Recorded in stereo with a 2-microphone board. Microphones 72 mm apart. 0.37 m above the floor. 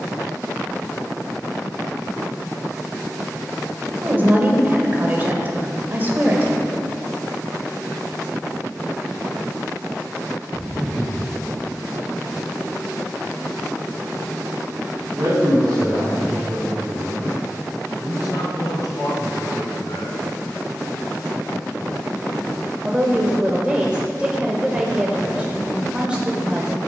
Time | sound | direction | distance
4.0 | a woman speaking | 30° right (ahead or behind) | 1.8 m
10.6 | laughter | centre (ahead or behind) | 1.0 m
15.1 | a man speaking | 60° right (ahead or behind) | 4 m
18.0 | a man speaking | 70° left (ahead or behind) | 4 m
22.8 | a woman speaking | 15° right (ahead or behind) | 1.0 m